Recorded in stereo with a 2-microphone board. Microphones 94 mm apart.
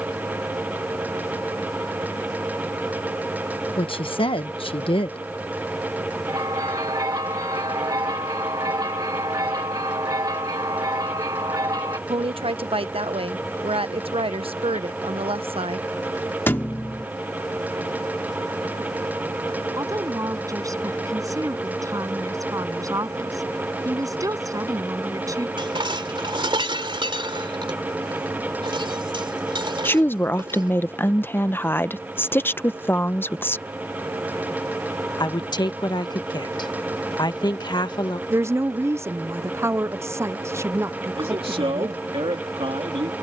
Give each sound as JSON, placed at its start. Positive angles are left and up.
{"t": 3.8, "sound": "a woman speaking", "side_deg": 70}
{"t": 6.3, "sound": "a bell", "side_deg": -40}
{"t": 12.1, "sound": "a woman speaking", "side_deg": -80}
{"t": 16.5, "sound": "a thud", "side_deg": 20}
{"t": 19.8, "sound": "a woman speaking", "side_deg": -35}
{"t": 25.6, "sound": "dishes clattering", "side_deg": -60}
{"t": 29.9, "sound": "a woman speaking", "side_deg": 25}
{"t": 35.2, "sound": "a woman speaking", "side_deg": 50}
{"t": 38.3, "sound": "a woman speaking", "side_deg": -30}
{"t": 41.2, "sound": "a man speaking", "side_deg": -80}